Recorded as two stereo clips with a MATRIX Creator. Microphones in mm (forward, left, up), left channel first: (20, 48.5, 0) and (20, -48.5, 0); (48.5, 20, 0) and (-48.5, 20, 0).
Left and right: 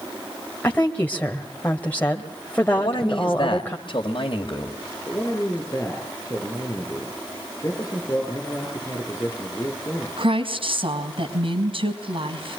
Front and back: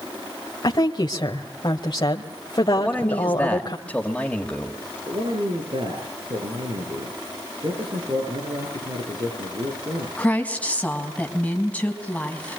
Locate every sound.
0.6 s a woman speaking: 20° left, 1.9 m
2.8 s a man speaking: 75° left, 2.5 m
5.1 s a man speaking: 145° left, 8 m
10.2 s a woman speaking: 75° right, 4 m